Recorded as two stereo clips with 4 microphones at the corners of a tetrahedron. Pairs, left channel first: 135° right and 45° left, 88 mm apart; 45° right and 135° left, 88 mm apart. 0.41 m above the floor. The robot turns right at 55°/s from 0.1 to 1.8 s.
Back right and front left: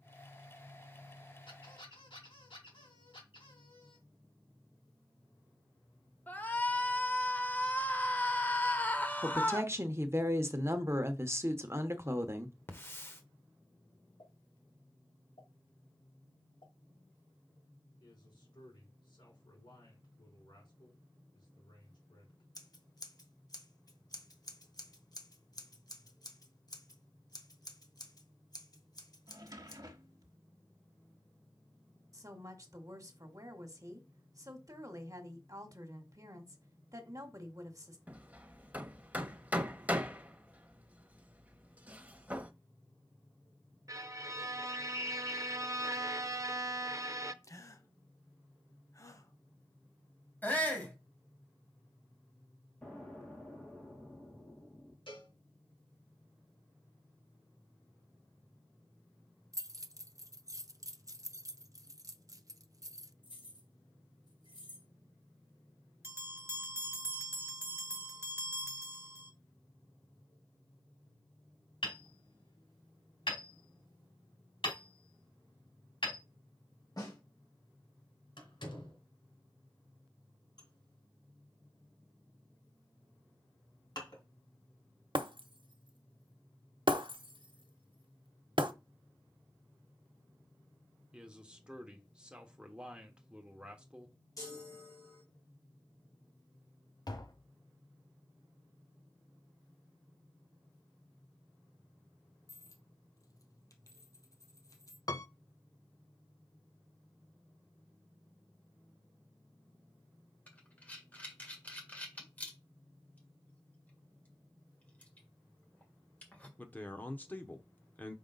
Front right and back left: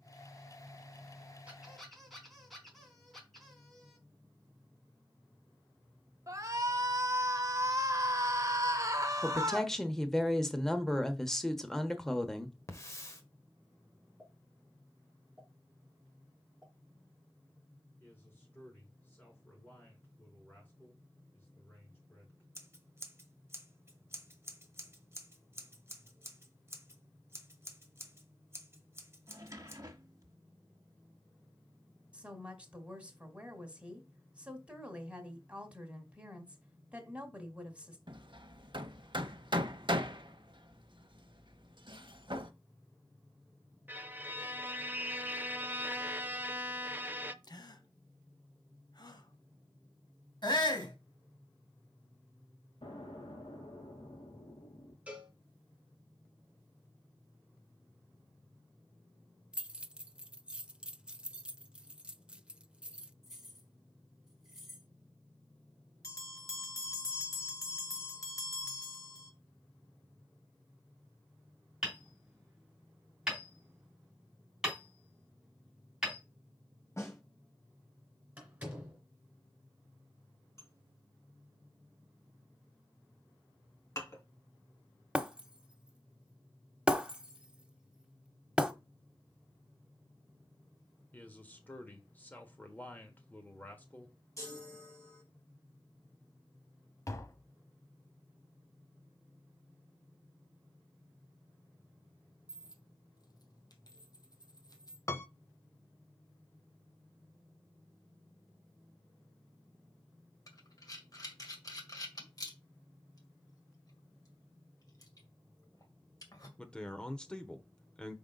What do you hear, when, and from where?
1.5 s a squeak: 150° right, 3 m; by 4.0 s 130° right, 3 m
6.3 s a shout: 165° left, 1.2 m
9.2 s a woman speaking: 35° left, 1.0 m
12.7 s a hiss: 80° right, 1.2 m
14.2 s a pop: 145° right, 2.5 m
18.0 s a man speaking: 110° right, 4 m
22.6 s scissors: 170° right, 1.0 m
29.3 s a drawer: 90° left, 1.0 m
32.1 s a woman speaking: 65° left, 1.6 m
38.1 s hammering: 115° left, 0.8 m
43.9 s a violin: 80° left, 0.6 m
47.4 s a gasp: 80° right, 0.8 m
50.4 s a shout: 65° right, 2.5 m
52.8 s an explosion: 60° right, 2.0 m
55.1 s a cowbell: 150° right, 2.0 m
59.5 s keys jangling: 65° left, 0.6 m
63.2 s keys jangling: 140° right, 2.5 m
66.0 s a bell: 10° right, 1.1 m
71.8 s hammering: 140° right, 3 m
77.0 s a snare drum: 95° right, 1.9 m
78.4 s a door slam: 150° right, 3 m
80.6 s dishes clattering: 100° right, 3 m
85.2 s breaking glass: 60° left, 0.9 m
91.1 s a man speaking: 15° right, 1.4 m
94.4 s a chime: 90° right, 3 m
97.1 s tapping: 95° right, 0.9 m
102.5 s a dropped coin: 85° right, 1.6 m
105.1 s a piano: 95° right, 0.7 m
110.5 s breathing: 65° right, 1.9 m
116.6 s a man speaking: 105° right, 0.8 m